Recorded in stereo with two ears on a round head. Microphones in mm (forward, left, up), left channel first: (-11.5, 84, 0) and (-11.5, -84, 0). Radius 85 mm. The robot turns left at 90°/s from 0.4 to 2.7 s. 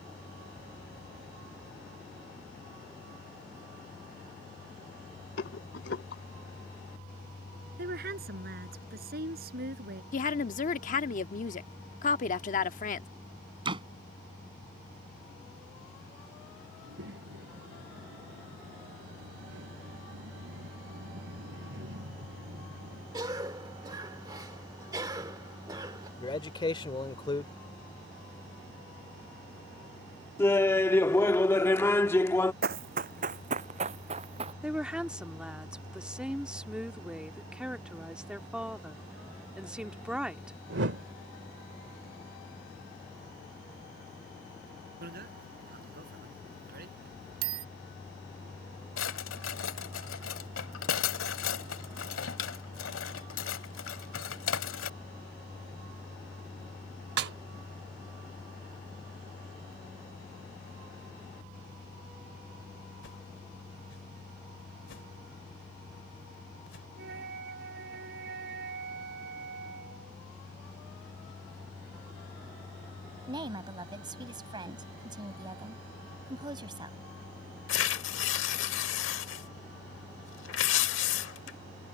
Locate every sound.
5.4 s a rattle: 60° left (ahead or behind)
7.8 s a woman speaking: 50° right (ahead or behind)
10.1 s a woman speaking: 45° left (ahead or behind)
13.7 s a door slam: 25° right (ahead or behind)
16.7 s a child speaking: 70° right (ahead or behind)
23.1 s a cough: 20° right (ahead or behind)
26.2 s a man speaking: 25° left (ahead or behind)
30.4 s laughter: 15° left (ahead or behind)
32.6 s running footsteps: 55° right (ahead or behind); by 34.5 s 30° right (ahead or behind)
34.6 s a woman speaking: 5° right (ahead or behind)
40.7 s a whoosh: 65° right (ahead or behind)
45.0 s a bicycle bell: 55° right (ahead or behind)
49.0 s a drawer: 75° left (ahead or behind)
57.2 s a snare drum: 55° right (ahead or behind)
63.0 s a whoosh: 70° left (ahead or behind)
67.0 s a flute: 60° right (ahead or behind)
73.3 s a woman speaking: 25° right (ahead or behind)
77.7 s tearing paper: 75° left (ahead or behind)